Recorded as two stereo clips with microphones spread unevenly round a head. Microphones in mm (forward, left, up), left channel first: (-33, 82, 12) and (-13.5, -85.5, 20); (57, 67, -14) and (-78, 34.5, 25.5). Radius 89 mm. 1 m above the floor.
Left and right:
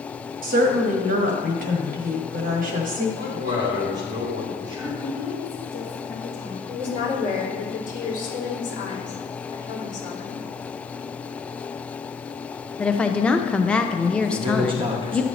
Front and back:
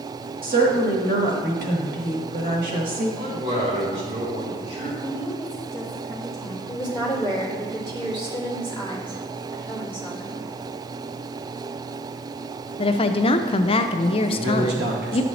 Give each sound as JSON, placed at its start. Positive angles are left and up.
{"t": 0.4, "sound": "a woman speaking", "azimuth_deg": -120, "distance_m": 1.4}
{"t": 3.2, "sound": "a man speaking", "azimuth_deg": -150, "distance_m": 3.0}
{"t": 5.0, "sound": "a woman speaking", "azimuth_deg": 95, "distance_m": 1.3}
{"t": 6.7, "sound": "a woman speaking", "azimuth_deg": 135, "distance_m": 3.0}
{"t": 12.8, "sound": "a woman speaking", "azimuth_deg": 15, "distance_m": 0.5}
{"t": 14.2, "sound": "a man speaking", "azimuth_deg": -145, "distance_m": 1.4}